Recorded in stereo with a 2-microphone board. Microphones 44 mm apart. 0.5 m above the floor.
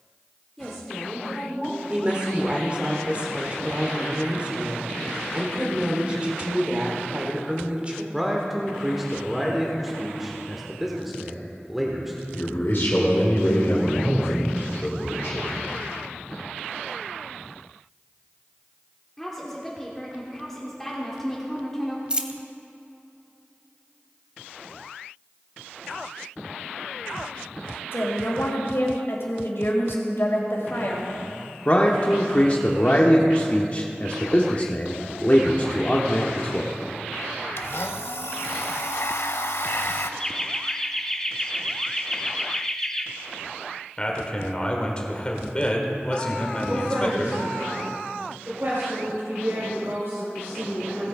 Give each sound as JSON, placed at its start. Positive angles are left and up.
{"t": 0.6, "sound": "a woman speaking", "side_deg": 5, "distance_m": 1.4}
{"t": 1.9, "sound": "a woman speaking", "side_deg": -25, "distance_m": 1.5}
{"t": 8.1, "sound": "a man speaking", "side_deg": -5, "distance_m": 1.1}
{"t": 12.3, "sound": "a man speaking", "side_deg": 50, "distance_m": 1.7}
{"t": 19.2, "sound": "a woman speaking", "side_deg": 5, "distance_m": 1.4}
{"t": 22.1, "sound": "a dropped coin", "side_deg": -25, "distance_m": 0.7}
{"t": 27.9, "sound": "a woman speaking", "side_deg": 60, "distance_m": 2.0}
{"t": 31.6, "sound": "a man speaking", "side_deg": 30, "distance_m": 0.8}
{"t": 37.6, "sound": "a blender", "side_deg": 70, "distance_m": 0.6}
{"t": 40.2, "sound": "laughter", "side_deg": 10, "distance_m": 0.7}
{"t": 44.0, "sound": "a man speaking", "side_deg": 20, "distance_m": 1.4}
{"t": 46.7, "sound": "a woman speaking", "side_deg": -60, "distance_m": 2.0}